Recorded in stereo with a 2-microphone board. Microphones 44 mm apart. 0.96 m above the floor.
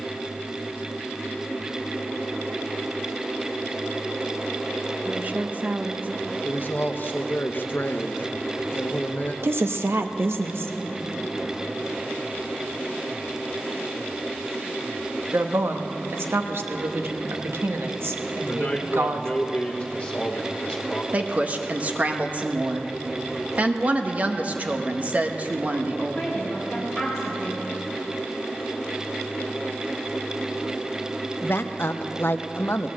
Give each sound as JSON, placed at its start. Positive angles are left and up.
{"t": 5.0, "sound": "a woman speaking", "side_deg": -35, "distance_m": 1.0}
{"t": 6.4, "sound": "a man speaking", "side_deg": 50, "distance_m": 0.9}
{"t": 9.4, "sound": "a woman speaking", "side_deg": -65, "distance_m": 0.9}
{"t": 15.3, "sound": "a woman speaking", "side_deg": -65, "distance_m": 1.1}
{"t": 18.4, "sound": "a man speaking", "side_deg": 30, "distance_m": 1.1}
{"t": 21.1, "sound": "a woman speaking", "side_deg": -35, "distance_m": 1.1}
{"t": 26.1, "sound": "a woman speaking", "side_deg": -10, "distance_m": 3.5}
{"t": 31.4, "sound": "a woman speaking", "side_deg": 60, "distance_m": 0.7}